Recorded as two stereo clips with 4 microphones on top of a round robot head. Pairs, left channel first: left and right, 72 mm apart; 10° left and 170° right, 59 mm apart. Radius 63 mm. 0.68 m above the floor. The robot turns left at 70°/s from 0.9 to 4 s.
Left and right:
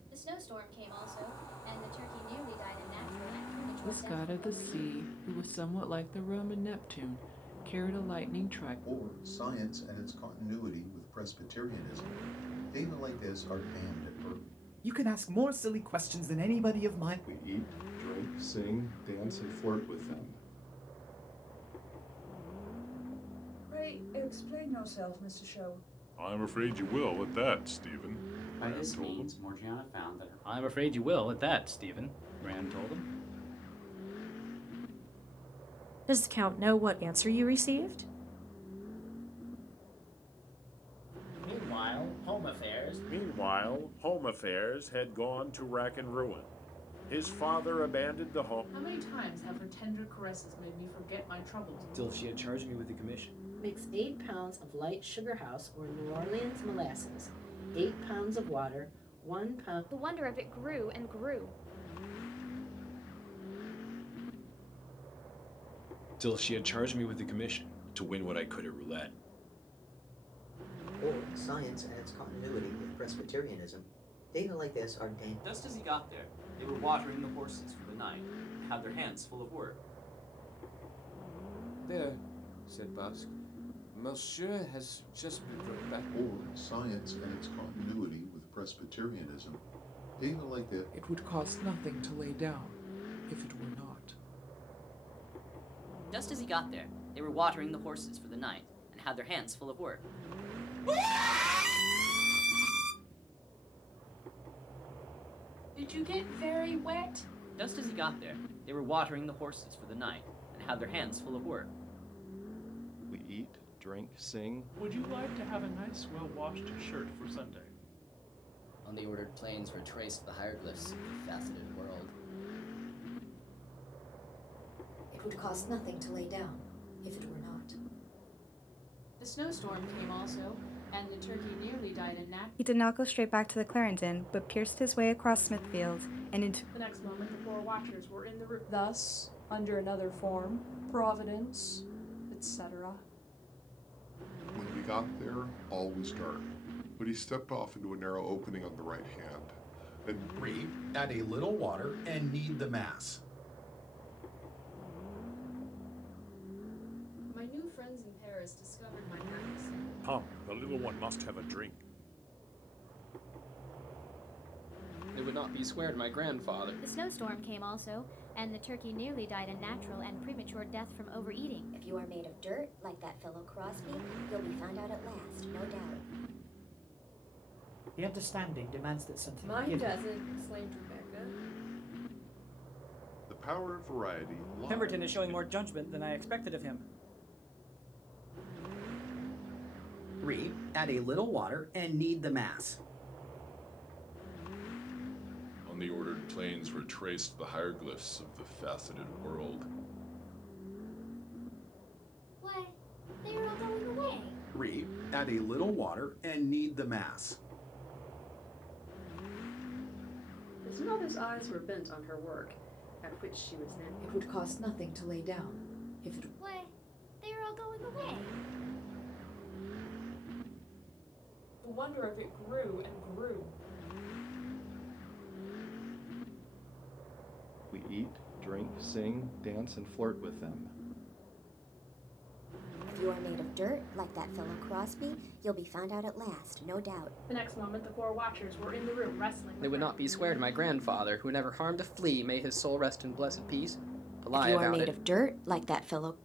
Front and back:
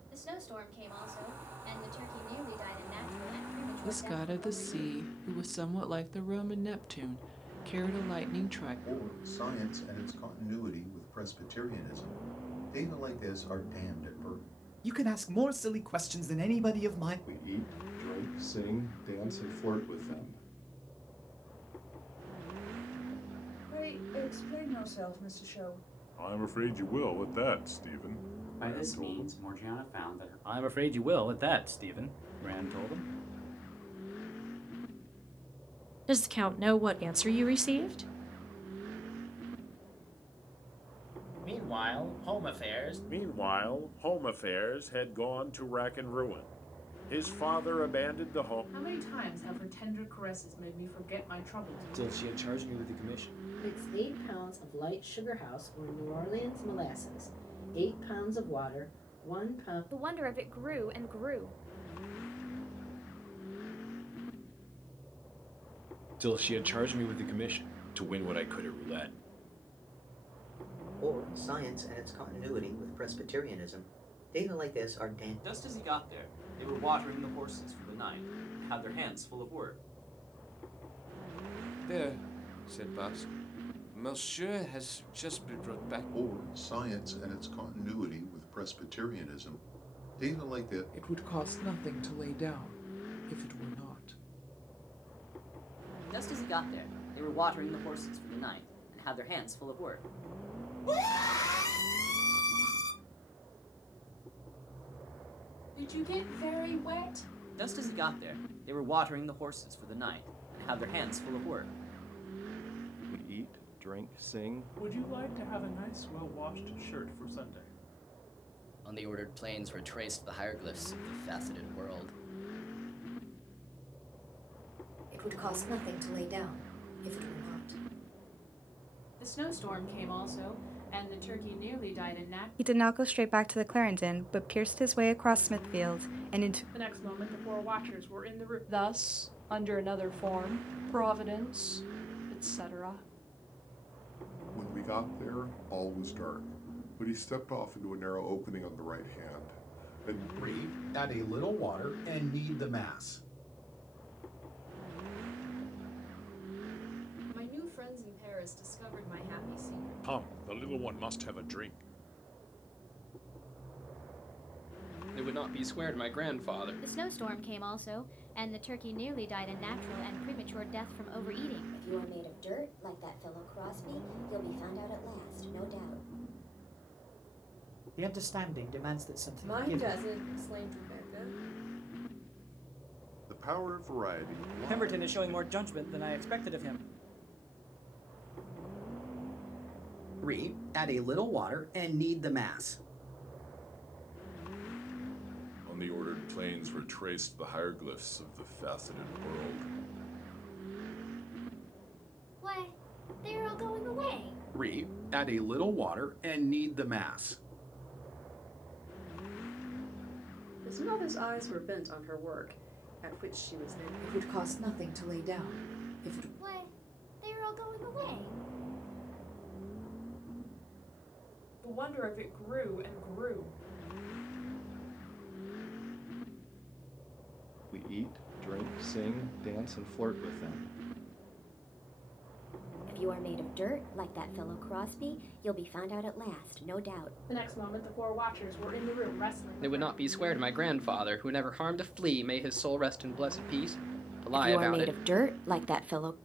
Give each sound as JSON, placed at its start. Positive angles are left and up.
{"t": 0.1, "sound": "a woman speaking", "azimuth_deg": -85, "distance_m": 4.0}
{"t": 3.8, "sound": "a woman speaking", "azimuth_deg": 110, "distance_m": 0.8}
{"t": 8.8, "sound": "a man speaking", "azimuth_deg": 50, "distance_m": 4.0}
{"t": 14.8, "sound": "a man speaking", "azimuth_deg": -80, "distance_m": 0.8}
{"t": 17.3, "sound": "a man speaking", "azimuth_deg": 40, "distance_m": 3.5}
{"t": 23.7, "sound": "a woman speaking", "azimuth_deg": 40, "distance_m": 3.5}
{"t": 26.2, "sound": "a man speaking", "azimuth_deg": 5, "distance_m": 0.8}
{"t": 28.6, "sound": "a man speaking", "azimuth_deg": 55, "distance_m": 3.5}
{"t": 30.4, "sound": "a man speaking", "azimuth_deg": -165, "distance_m": 1.0}
{"t": 36.1, "sound": "a woman speaking", "azimuth_deg": -95, "distance_m": 0.7}
{"t": 41.5, "sound": "a man speaking", "azimuth_deg": 105, "distance_m": 3.0}
{"t": 43.1, "sound": "a man speaking", "azimuth_deg": 45, "distance_m": 0.9}
{"t": 48.7, "sound": "a woman speaking", "azimuth_deg": 50, "distance_m": 3.5}
{"t": 51.9, "sound": "a man speaking", "azimuth_deg": -145, "distance_m": 1.0}
{"t": 53.6, "sound": "a woman speaking", "azimuth_deg": -20, "distance_m": 2.0}
{"t": 59.9, "sound": "a woman speaking", "azimuth_deg": -150, "distance_m": 0.9}
{"t": 66.2, "sound": "a man speaking", "azimuth_deg": 160, "distance_m": 1.0}
{"t": 71.0, "sound": "a man speaking", "azimuth_deg": 135, "distance_m": 3.0}
{"t": 75.4, "sound": "a man speaking", "azimuth_deg": -135, "distance_m": 2.5}
{"t": 81.9, "sound": "a man speaking", "azimuth_deg": 95, "distance_m": 1.1}
{"t": 86.1, "sound": "a man speaking", "azimuth_deg": 105, "distance_m": 3.0}
{"t": 90.9, "sound": "a woman speaking", "azimuth_deg": -35, "distance_m": 0.9}
{"t": 96.1, "sound": "a man speaking", "azimuth_deg": -5, "distance_m": 1.5}
{"t": 100.9, "sound": "a scream", "azimuth_deg": -10, "distance_m": 2.5}
{"t": 105.8, "sound": "a woman speaking", "azimuth_deg": -15, "distance_m": 3.0}
{"t": 107.6, "sound": "a man speaking", "azimuth_deg": -160, "distance_m": 1.1}
{"t": 113.1, "sound": "a man speaking", "azimuth_deg": -170, "distance_m": 0.6}
{"t": 114.8, "sound": "a woman speaking", "azimuth_deg": -15, "distance_m": 1.6}
{"t": 118.8, "sound": "a man speaking", "azimuth_deg": 100, "distance_m": 1.2}
{"t": 125.1, "sound": "a woman speaking", "azimuth_deg": 140, "distance_m": 3.0}
{"t": 129.2, "sound": "a woman speaking", "azimuth_deg": 60, "distance_m": 2.0}
{"t": 132.6, "sound": "a woman speaking", "azimuth_deg": 145, "distance_m": 0.6}
{"t": 136.7, "sound": "a woman speaking", "azimuth_deg": 130, "distance_m": 1.9}
{"t": 138.7, "sound": "a woman speaking", "azimuth_deg": 125, "distance_m": 1.5}
{"t": 144.5, "sound": "a man speaking", "azimuth_deg": 15, "distance_m": 1.4}
{"t": 150.4, "sound": "a man speaking", "azimuth_deg": -5, "distance_m": 3.0}
{"t": 157.3, "sound": "a woman speaking", "azimuth_deg": 145, "distance_m": 2.0}
{"t": 160.0, "sound": "a man speaking", "azimuth_deg": -60, "distance_m": 0.6}
{"t": 165.1, "sound": "a man speaking", "azimuth_deg": -75, "distance_m": 0.9}
{"t": 166.8, "sound": "a woman speaking", "azimuth_deg": 50, "distance_m": 0.8}
{"t": 171.7, "sound": "a woman speaking", "azimuth_deg": -15, "distance_m": 3.0}
{"t": 178.0, "sound": "a man speaking", "azimuth_deg": -150, "distance_m": 1.5}
{"t": 179.4, "sound": "a woman speaking", "azimuth_deg": -160, "distance_m": 2.0}
{"t": 183.3, "sound": "a man speaking", "azimuth_deg": 170, "distance_m": 1.1}
{"t": 184.7, "sound": "a man speaking", "azimuth_deg": -140, "distance_m": 0.8}
{"t": 190.2, "sound": "a man speaking", "azimuth_deg": -140, "distance_m": 1.3}
{"t": 195.7, "sound": "a man speaking", "azimuth_deg": -165, "distance_m": 1.2}
{"t": 202.4, "sound": "a woman speaking", "azimuth_deg": 110, "distance_m": 3.0}
{"t": 204.5, "sound": "a man speaking", "azimuth_deg": 140, "distance_m": 1.1}
{"t": 210.7, "sound": "a woman speaking", "azimuth_deg": 155, "distance_m": 2.0}
{"t": 214.0, "sound": "a woman speaking", "azimuth_deg": 165, "distance_m": 1.7}
{"t": 216.4, "sound": "a woman speaking", "azimuth_deg": -175, "distance_m": 1.4}
{"t": 221.6, "sound": "a woman speaking", "azimuth_deg": 65, "distance_m": 3.5}
{"t": 227.7, "sound": "a man speaking", "azimuth_deg": -50, "distance_m": 0.8}
{"t": 232.9, "sound": "a woman speaking", "azimuth_deg": -50, "distance_m": 1.0}
{"t": 237.3, "sound": "a woman speaking", "azimuth_deg": 25, "distance_m": 2.5}
{"t": 239.6, "sound": "a man speaking", "azimuth_deg": -105, "distance_m": 0.7}
{"t": 244.3, "sound": "a woman speaking", "azimuth_deg": -155, "distance_m": 0.7}